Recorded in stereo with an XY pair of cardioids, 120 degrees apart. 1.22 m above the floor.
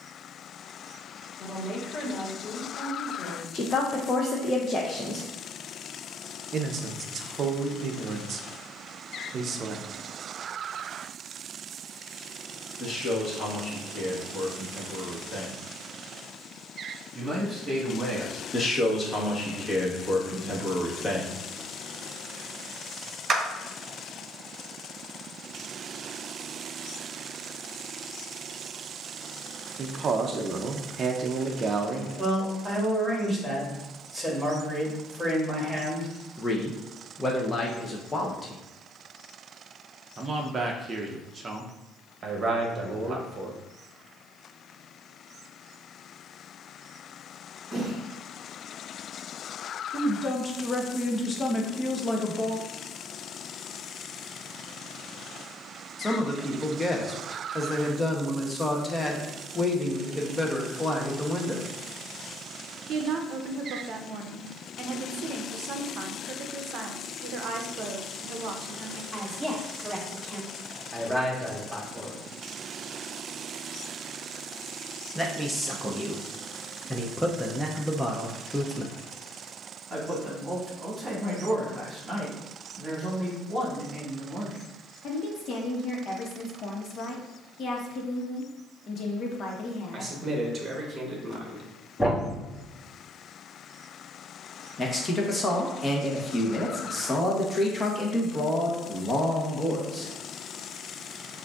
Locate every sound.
1.4 s a woman speaking: 60° left, 1.4 m
3.5 s a woman speaking: 30° left, 0.7 m
6.5 s a man speaking: 45° right, 0.6 m
12.8 s a man speaking: 10° left, 1.4 m
17.1 s a man speaking: 30° right, 1.5 m
18.5 s a man speaking: 20° left, 1.3 m
23.3 s a clap: 40° right, 1.0 m
29.8 s a man speaking: 40° right, 0.5 m
32.2 s a man speaking: 15° right, 1.8 m
36.4 s a man speaking: 20° left, 0.7 m
40.2 s a man speaking: 30° right, 0.6 m
42.2 s a man speaking: 40° right, 1.0 m
47.7 s a whoosh: 20° right, 2 m
49.9 s a woman speaking: 25° left, 0.9 m
56.0 s a man speaking: 15° left, 0.8 m
62.9 s a woman speaking: 60° right, 0.6 m
69.1 s a woman speaking: 5° right, 1.2 m
70.9 s a man speaking: 5° right, 1.5 m
75.2 s a man speaking: straight ahead, 0.5 m
79.9 s a man speaking: 35° right, 1.4 m
85.0 s a woman speaking: 50° left, 1.2 m
89.9 s a man speaking: 30° right, 1.1 m
92.0 s a thud: 15° left, 1.9 m
94.8 s a man speaking: 20° left, 1.1 m